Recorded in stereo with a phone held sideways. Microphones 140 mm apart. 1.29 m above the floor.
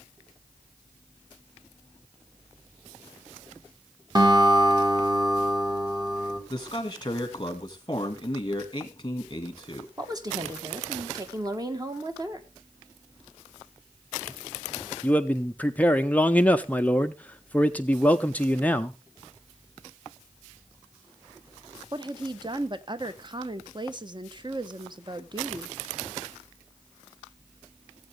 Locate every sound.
4.2 s a guitar: 30° right (ahead or behind), 2.0 m
6.5 s a man speaking: 30° left (ahead or behind), 1.9 m
10.0 s a woman speaking: 25° right (ahead or behind), 1.3 m
15.0 s a man speaking: 10° left (ahead or behind), 0.5 m
21.9 s a woman speaking: 35° right (ahead or behind), 0.8 m